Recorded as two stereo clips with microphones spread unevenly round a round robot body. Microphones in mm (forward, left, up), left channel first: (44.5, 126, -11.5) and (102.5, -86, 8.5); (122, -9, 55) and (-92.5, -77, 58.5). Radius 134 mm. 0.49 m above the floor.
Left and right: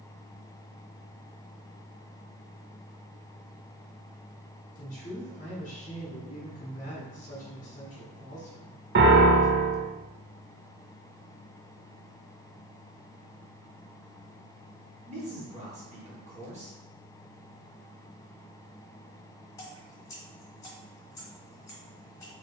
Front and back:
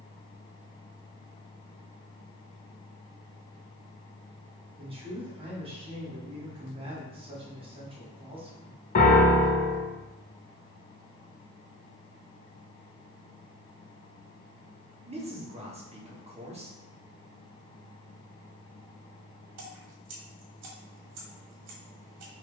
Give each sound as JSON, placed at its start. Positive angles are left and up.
{"t": 4.8, "sound": "a man speaking", "azimuth_deg": 140, "distance_m": 1.5}
{"t": 8.9, "sound": "a piano", "azimuth_deg": -35, "distance_m": 0.8}
{"t": 15.1, "sound": "a man speaking", "azimuth_deg": -120, "distance_m": 1.3}
{"t": 19.6, "sound": "dripping", "azimuth_deg": -175, "distance_m": 1.2}